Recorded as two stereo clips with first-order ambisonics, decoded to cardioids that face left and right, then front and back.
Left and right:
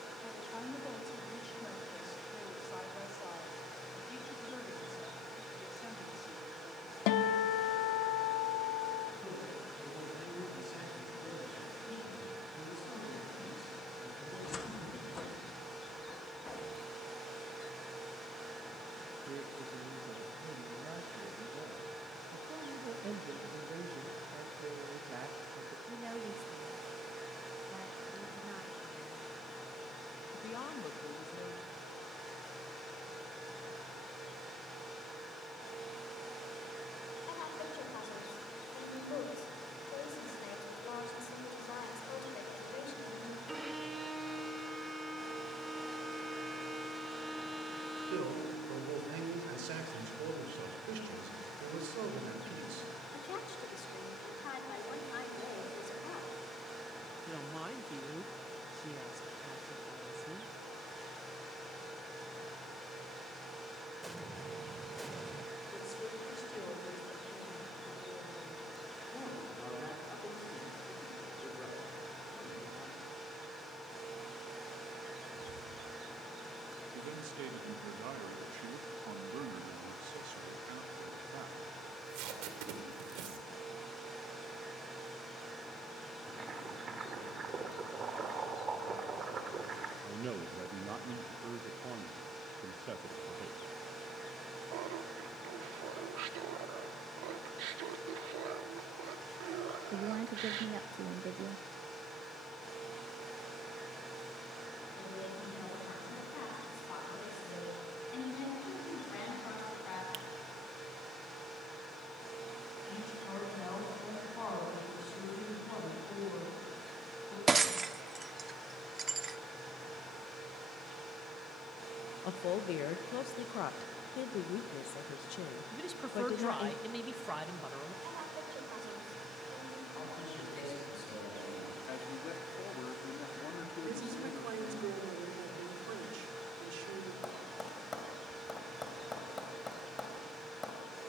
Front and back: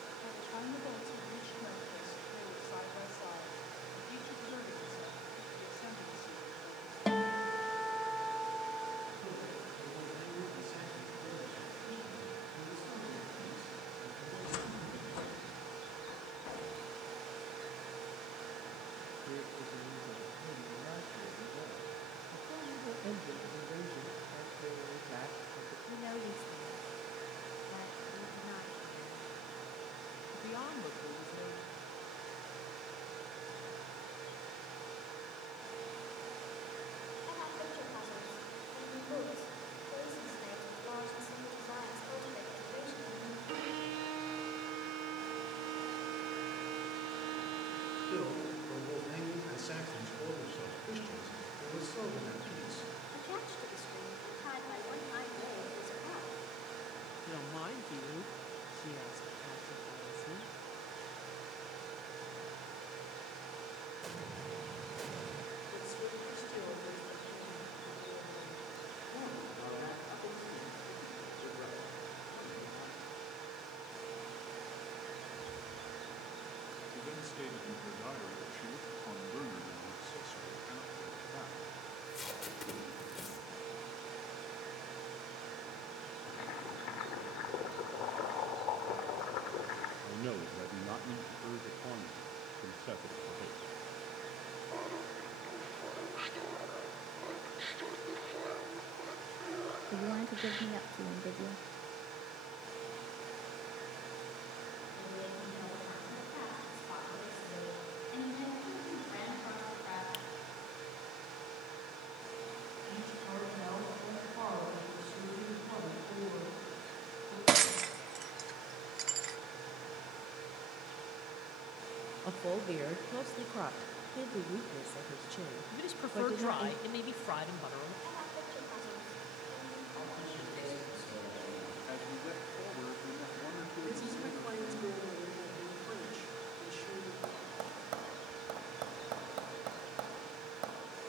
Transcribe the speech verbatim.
Turn the boats in each turn face forward side by side, with each exerting itself the ascendancy of the engine invasion and railway track of the you know these things that we do not hear. The onlooker was no I have picture puzzles and books, places made of large and simple designs cultivate innovation. Still, when both Angles and Saxons called themselves Christians, there was seldom at peace. Attached to the screen, tied by one hind leg, was a cow. You don't mind, do you? She asked passively. But sweeter still was the king. Oh, now that apple tree is a brother. She then stated in her diary that she looked upon Bernard as an accessory after the fact. I know that I do not need to urge upon you the necessity for haste. You wanted to give me up to him, did you? A full beard, closely cropped, hid the weakness of his chin. If it is preferred dry, it may be fried in butter. As we went forward, we met one or two. This is McLean's girl in French.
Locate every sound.
0.2 s a woman speaking: 10° left, 2.5 m
7.1 s a guitar: 85° left, 1.0 m
9.2 s a man speaking: straight behind, 9 m
14.3 s a cupboard door: 15° left, 1.3 m
19.3 s a man speaking: 145° right, 1.4 m
25.9 s a woman speaking: 15° right, 1.3 m
30.3 s a woman speaking: 30° left, 1.2 m
37.3 s a woman speaking: 50° left, 3.5 m
43.5 s a violin: 170° right, 1.2 m
48.1 s a man speaking: 90° right, 4 m
53.1 s a woman speaking: 40° left, 3 m
57.3 s a woman speaking: 20° right, 0.5 m
64.0 s an explosion: 155° right, 0.8 m
65.7 s a woman speaking: 10° left, 4 m
69.1 s a man speaking: 5° left, 3.5 m
75.3 s footsteps: 65° right, 2.0 m
76.9 s a man speaking: 90° right, 1.7 m
81.9 s tape being pulled: 70° right, 2.5 m
86.3 s boiling: 25° right, 1.8 m
90.0 s a man speaking: 150° right, 0.8 m
94.7 s laughter: 105° right, 1.7 m
99.9 s a woman speaking: 135° right, 0.5 m
105.0 s a woman speaking: 30° left, 9 m
110.1 s a finger snap: 50° right, 1.1 m
112.9 s a woman speaking: 160° left, 8 m
117.5 s breaking glass: 150° right, 0.7 m
122.2 s a woman speaking: 105° left, 1.0 m
125.7 s a man speaking: 5° right, 1.1 m
128.0 s a woman speaking: 140° right, 4 m
129.9 s a man speaking: 30° left, 9.5 m
131.9 s a man speaking: 40° left, 2 m
133.8 s a woman speaking: 110° right, 3 m
137.2 s tapping: 170° left, 3 m